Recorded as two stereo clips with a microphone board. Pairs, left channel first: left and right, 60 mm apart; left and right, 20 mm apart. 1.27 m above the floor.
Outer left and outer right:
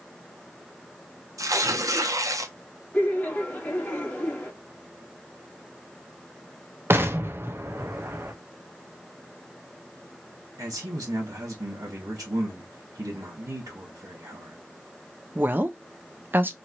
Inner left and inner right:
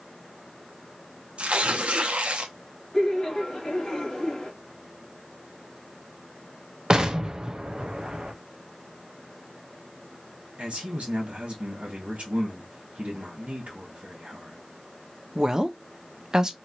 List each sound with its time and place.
1.4 s tearing paper: 65° right (ahead or behind), 0.6 m
2.9 s laughter: 25° left (ahead or behind), 1.6 m
6.9 s an explosion: 35° right (ahead or behind), 0.6 m
10.6 s a man speaking: 90° right, 1.4 m
15.3 s a woman speaking: 35° right (ahead or behind), 0.6 m